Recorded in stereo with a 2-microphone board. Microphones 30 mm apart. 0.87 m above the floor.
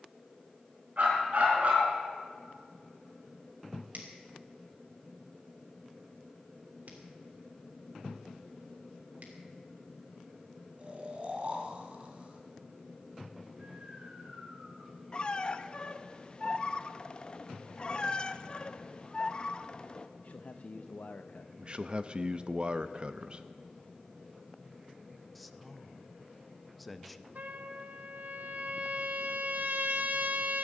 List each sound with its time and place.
1.0 s a dog barking: 50° right (ahead or behind), 4 m
3.9 s a finger snap: 55° right (ahead or behind), 3 m
10.8 s snoring: 40° right (ahead or behind), 2.5 m
15.1 s a squeak: 30° left (ahead or behind), 0.6 m
20.2 s a man speaking: 50° left (ahead or behind), 0.5 m
21.6 s a man speaking: 30° right (ahead or behind), 0.6 m
25.4 s a man speaking: centre (ahead or behind), 0.7 m
27.4 s a trumpet: 60° right (ahead or behind), 1.0 m